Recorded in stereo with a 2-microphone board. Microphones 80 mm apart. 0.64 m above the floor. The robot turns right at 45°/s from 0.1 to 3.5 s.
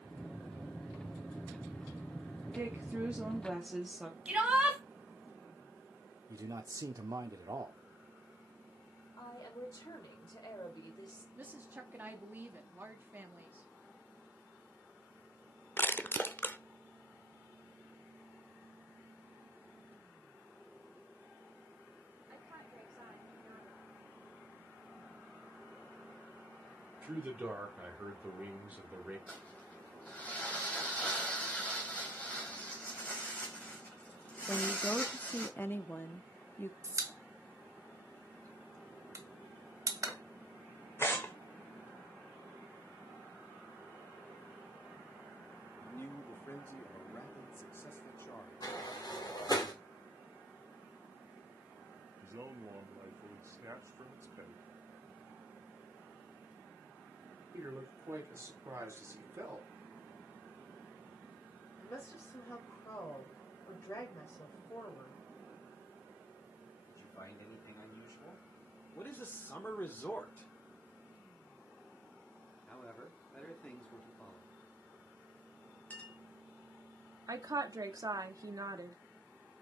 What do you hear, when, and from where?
2.5 s a woman speaking: 45° right, 1.2 m; by 4.2 s 5° right, 1.2 m
4.2 s a shout: 10° right (ahead or behind), 4 m
6.3 s a man speaking: 50° right (ahead or behind), 1.2 m
9.2 s a woman speaking: 55° left (ahead or behind), 2.5 m
11.3 s a woman speaking: 25° right (ahead or behind), 1.4 m
15.8 s crushing: 25° left (ahead or behind), 0.5 m
22.3 s a woman speaking: 15° right (ahead or behind), 2 m
27.0 s a man speaking: 20° right (ahead or behind), 2 m
29.3 s crumpling: 20° left (ahead or behind), 3.5 m
34.5 s a woman speaking: 25° left (ahead or behind), 0.8 m
36.8 s a pop: 45° right (ahead or behind), 1.5 m
41.0 s tearing paper: 30° left (ahead or behind), 1.4 m
45.8 s a man speaking: 30° left (ahead or behind), 1.0 m
48.6 s a sliding door: 60° left (ahead or behind), 2.0 m
52.2 s a man speaking: 35° right (ahead or behind), 1.1 m
57.5 s a man speaking: 35° right (ahead or behind), 2.5 m
61.8 s a woman speaking: 40° left (ahead or behind), 3 m
66.9 s a man speaking: 40° left (ahead or behind), 3.5 m
69.0 s a man speaking: 25° left (ahead or behind), 1.8 m
72.7 s a man speaking: 15° left (ahead or behind), 1.4 m
75.9 s a clink: 20° left (ahead or behind), 1.4 m
77.3 s a woman speaking: 50° right (ahead or behind), 0.9 m